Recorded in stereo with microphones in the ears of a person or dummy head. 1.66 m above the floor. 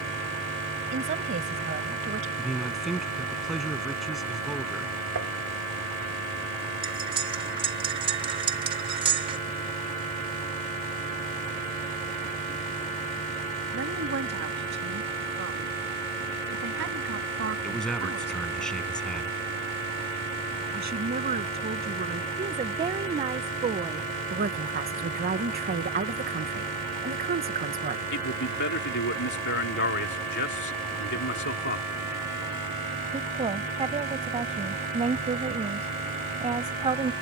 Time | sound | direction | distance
0.9 | a woman speaking | 45° right (ahead or behind) | ?
2.4 | a man speaking | centre (ahead or behind) | ?
5.2 | dishes clattering | 80° right | ?
6.8 | cutlery clinking | 35° right (ahead or behind) | ?
13.7 | a woman speaking | 70° right (ahead or behind) | ?
17.6 | a man speaking | centre (ahead or behind) | ?
20.7 | a woman speaking | 40° right (ahead or behind) | ?
22.4 | a woman speaking | 30° right (ahead or behind) | ?
24.3 | a woman speaking | 45° right (ahead or behind) | ?
28.1 | a man speaking | 60° left (ahead or behind) | ?
33.1 | a woman speaking | 25° right (ahead or behind) | ?